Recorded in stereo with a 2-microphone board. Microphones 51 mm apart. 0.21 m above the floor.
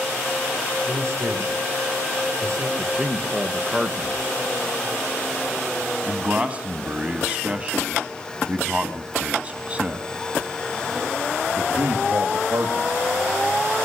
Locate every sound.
0.9 s a man speaking: 70° right (ahead or behind), 6 m
2.8 s a man speaking: 15° right (ahead or behind), 3 m
6.1 s a man speaking: 25° right (ahead or behind), 1.8 m
11.6 s a man speaking: 70° right (ahead or behind), 6 m